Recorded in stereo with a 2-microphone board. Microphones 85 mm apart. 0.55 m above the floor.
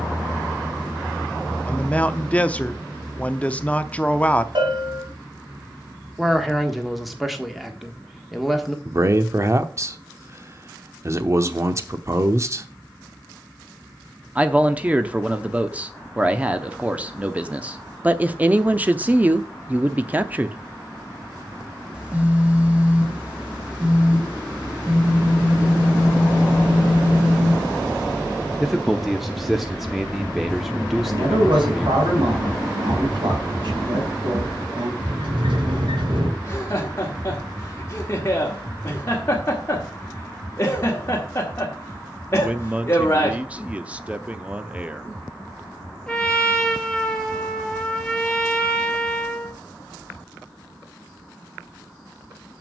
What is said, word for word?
On the mountain desert, one does not draw out. Squire Harrington was especially active and left no brave, perhaps, as it was once proposed. I volunteered for one of the boats, where I had, of course, no business. But if anyone should see you, you would be captured. Difficulty of subsistence made the invaders reduce their Never was a prouder mom on the clock. Yeah. When Munting yeah, right. leaves, he is stepping on air.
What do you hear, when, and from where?
1.6 s a man speaking: 15° left (ahead or behind), 0.7 m
4.5 s a bell: 75° right (ahead or behind), 3.5 m
6.2 s a man speaking: centre (ahead or behind), 1.4 m
8.8 s a man speaking: 35° right (ahead or behind), 0.9 m
14.3 s a man speaking: 15° right (ahead or behind), 0.8 m
18.0 s a woman speaking: 20° right (ahead or behind), 0.6 m
21.9 s a phone buzzing: 10° right (ahead or behind), 2.5 m
28.6 s a man speaking: centre (ahead or behind), 0.7 m
31.0 s a man speaking: 75° right (ahead or behind), 4 m
35.0 s a sliding door: 85° right, 3 m
36.4 s laughter: 35° left (ahead or behind), 1.6 m
42.4 s a man speaking: 15° right (ahead or behind), 0.6 m
46.1 s a trumpet: 10° left (ahead or behind), 1.8 m